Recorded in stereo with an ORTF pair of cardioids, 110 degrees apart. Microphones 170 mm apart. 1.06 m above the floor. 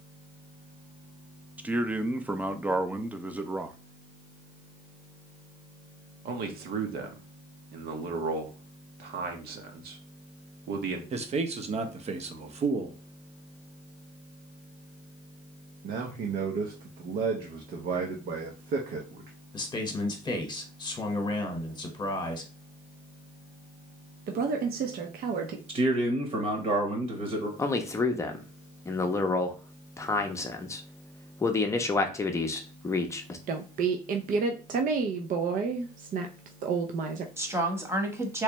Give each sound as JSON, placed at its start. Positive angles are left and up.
{"t": 1.6, "sound": "a man speaking", "azimuth_deg": -10, "distance_m": 0.5}
{"t": 6.2, "sound": "a man speaking", "azimuth_deg": -70, "distance_m": 1.1}
{"t": 11.1, "sound": "a man speaking", "azimuth_deg": -40, "distance_m": 0.8}
{"t": 15.8, "sound": "a man speaking", "azimuth_deg": -65, "distance_m": 0.8}
{"t": 19.5, "sound": "a man speaking", "azimuth_deg": 25, "distance_m": 1.2}
{"t": 24.3, "sound": "a woman speaking", "azimuth_deg": -65, "distance_m": 0.9}
{"t": 25.7, "sound": "a man speaking", "azimuth_deg": -45, "distance_m": 1.3}
{"t": 27.6, "sound": "a man speaking", "azimuth_deg": 20, "distance_m": 0.6}
{"t": 33.5, "sound": "a woman speaking", "azimuth_deg": -55, "distance_m": 0.5}
{"t": 37.4, "sound": "a woman speaking", "azimuth_deg": -15, "distance_m": 1.1}